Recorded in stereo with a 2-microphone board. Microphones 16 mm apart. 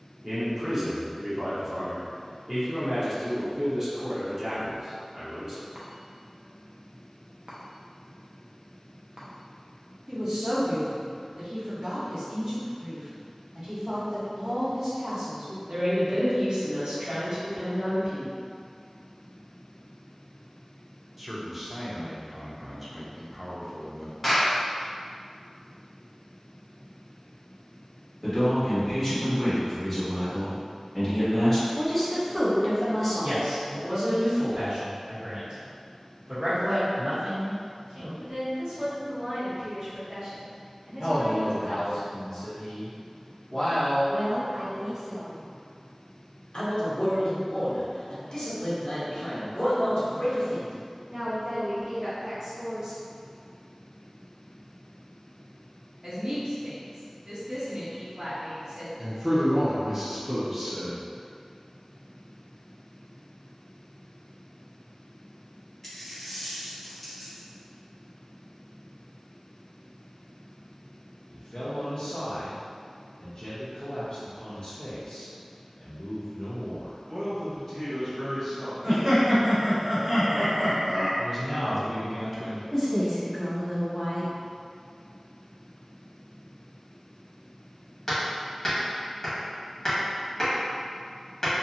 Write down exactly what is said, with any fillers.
"In prison," replied the farmer. "If your majesty will clear this court of the jackals, I will listen." He was so beautiful that he forgot his ancient grief, and he thought that all his castles would... There ain't a bit of use in us trying to depend on Pete. Certain cyanide compounds might be powerful enough. The dog impatiently waited for his arrival, and he at last... What is the food and for my son? Yes, it was a youthful passion, I grant. But recollect, nothing came of it. Then this wasn't the line of Peter's profession. And held me as a palace principi, while... Well, I believe so. I want a world in order, a disciplined mankind, going on to greater things. Now and then we pick up back scores. As Meek states, this dissonant E-flat may be said... And furthermore, Missus Phillips, uh... He fell on his side, and gently collapsed upon his face, and moved no more. Boiled the potatoes very soft. It was now that we began to... His face had grown a little white.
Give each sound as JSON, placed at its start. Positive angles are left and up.
{"t": 0.2, "sound": "a man speaking", "side_deg": -25, "distance_m": 0.8}
{"t": 5.8, "sound": "a chime", "side_deg": -70, "distance_m": 0.6}
{"t": 10.1, "sound": "a woman speaking", "side_deg": -50, "distance_m": 1.0}
{"t": 15.7, "sound": "a woman speaking", "side_deg": -65, "distance_m": 0.9}
{"t": 21.2, "sound": "a man speaking", "side_deg": -5, "distance_m": 0.5}
{"t": 24.2, "sound": "a clap", "side_deg": 10, "distance_m": 0.7}
{"t": 28.2, "sound": "a man speaking", "side_deg": 10, "distance_m": 1.4}
{"t": 31.8, "sound": "a woman speaking", "side_deg": 10, "distance_m": 0.5}
{"t": 33.2, "sound": "a man speaking", "side_deg": -65, "distance_m": 1.3}
{"t": 38.2, "sound": "a woman speaking", "side_deg": -65, "distance_m": 1.2}
{"t": 41.0, "sound": "a man speaking", "side_deg": 45, "distance_m": 0.8}
{"t": 44.1, "sound": "a woman speaking", "side_deg": -30, "distance_m": 0.5}
{"t": 46.5, "sound": "a man speaking", "side_deg": 60, "distance_m": 1.0}
{"t": 51.1, "sound": "a woman speaking", "side_deg": -30, "distance_m": 1.1}
{"t": 56.0, "sound": "a woman speaking", "side_deg": -65, "distance_m": 1.1}
{"t": 59.0, "sound": "a man speaking", "side_deg": -15, "distance_m": 0.7}
{"t": 65.8, "sound": "a dropped coin", "side_deg": 5, "distance_m": 0.9}
{"t": 71.3, "sound": "a man speaking", "side_deg": 80, "distance_m": 0.5}
{"t": 77.1, "sound": "a man speaking", "side_deg": 10, "distance_m": 1.5}
{"t": 78.8, "sound": "laughter", "side_deg": -35, "distance_m": 1.2}
{"t": 81.2, "sound": "a man speaking", "side_deg": -5, "distance_m": 0.6}
{"t": 82.7, "sound": "a woman speaking", "side_deg": -5, "distance_m": 0.6}
{"t": 88.1, "sound": "hammering", "side_deg": 30, "distance_m": 1.2}